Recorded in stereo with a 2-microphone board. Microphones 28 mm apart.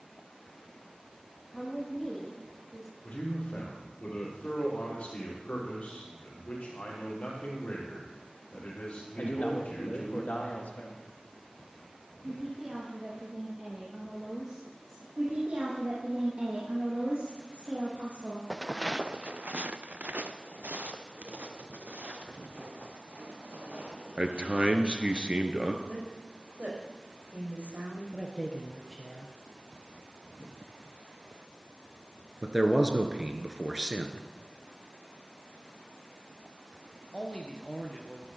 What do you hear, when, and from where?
1.5 s a woman speaking: centre (ahead or behind), 4.5 m; by 2.9 s 15° right (ahead or behind), 4.5 m
3.0 s a man speaking: 50° left (ahead or behind), 7 m
9.2 s a man speaking: 70° left (ahead or behind), 3.5 m
12.2 s a woman speaking: 20° right (ahead or behind), 3 m
15.2 s a woman speaking: 65° right (ahead or behind), 3.5 m
18.5 s footsteps: 15° left (ahead or behind), 0.6 m; by 25.2 s 80° right, 5.5 m
24.2 s a man speaking: 40° right (ahead or behind), 1.3 m
25.9 s a woman speaking: 65° right (ahead or behind), 6.5 m
28.1 s a man speaking: 20° left (ahead or behind), 1.6 m
32.4 s a man speaking: 30° right (ahead or behind), 1.4 m
37.1 s a man speaking: 40° left (ahead or behind), 1.8 m